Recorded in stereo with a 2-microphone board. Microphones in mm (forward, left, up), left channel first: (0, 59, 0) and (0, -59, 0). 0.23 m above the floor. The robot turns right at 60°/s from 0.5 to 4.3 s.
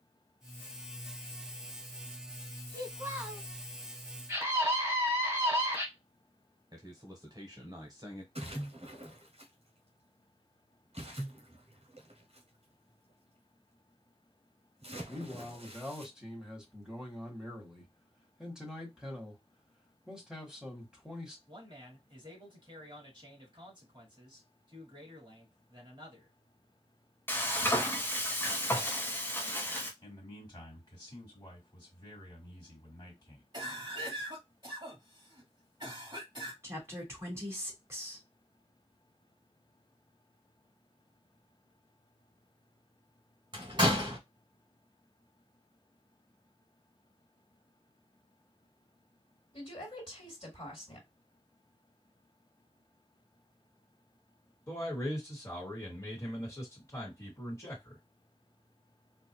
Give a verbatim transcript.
At his solicitation, I sang it. Meanwhile, the Dallas team has been going on merrily, and tonight Penno must have some twenty... One man is able to carry on a chain of consequences to a greater length than another. In the meantime, Kasim's wife was very uneasy when night came. Chapter twenty-six. Did you ever taste a parsnip? Though I raised his salary and made him an assistant timekeeper and checker.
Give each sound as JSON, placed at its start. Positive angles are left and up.
{"t": 2.7, "sound": "a child speaking", "azimuth_deg": -50, "distance_m": 0.9}
{"t": 4.3, "sound": "a scream", "side_deg": -20, "distance_m": 1.3}
{"t": 6.7, "sound": "a man speaking", "side_deg": -35, "distance_m": 1.0}
{"t": 8.3, "sound": "a splash", "side_deg": -60, "distance_m": 1.1}
{"t": 15.1, "sound": "a man speaking", "side_deg": -5, "distance_m": 1.5}
{"t": 21.5, "sound": "a man speaking", "side_deg": -40, "distance_m": 2.5}
{"t": 27.3, "sound": "frying", "side_deg": 20, "distance_m": 1.0}
{"t": 30.0, "sound": "a man speaking", "side_deg": 35, "distance_m": 1.8}
{"t": 33.5, "sound": "a cough", "side_deg": -40, "distance_m": 1.9}
{"t": 36.6, "sound": "a woman speaking", "side_deg": -25, "distance_m": 2.0}
{"t": 43.5, "sound": "a door slam", "side_deg": -40, "distance_m": 1.7}
{"t": 49.5, "sound": "a woman speaking", "side_deg": 45, "distance_m": 1.9}
{"t": 54.7, "sound": "a man speaking", "side_deg": 20, "distance_m": 1.6}